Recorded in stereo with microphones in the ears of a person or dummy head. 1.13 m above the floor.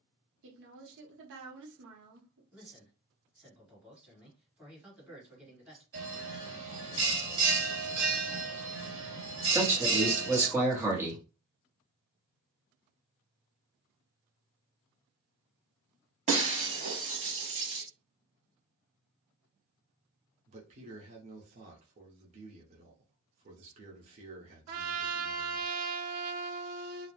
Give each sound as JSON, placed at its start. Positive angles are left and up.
{"t": 0.4, "sound": "a woman speaking", "side_deg": -65, "distance_m": 0.8}
{"t": 2.5, "sound": "a man speaking", "side_deg": -5, "distance_m": 1.6}
{"t": 5.9, "sound": "a bell", "side_deg": -25, "distance_m": 1.6}
{"t": 9.5, "sound": "a man speaking", "side_deg": -10, "distance_m": 1.0}
{"t": 16.3, "sound": "breaking glass", "side_deg": -35, "distance_m": 0.7}
{"t": 20.5, "sound": "a man speaking", "side_deg": -35, "distance_m": 0.7}
{"t": 24.7, "sound": "a trumpet", "side_deg": -45, "distance_m": 0.6}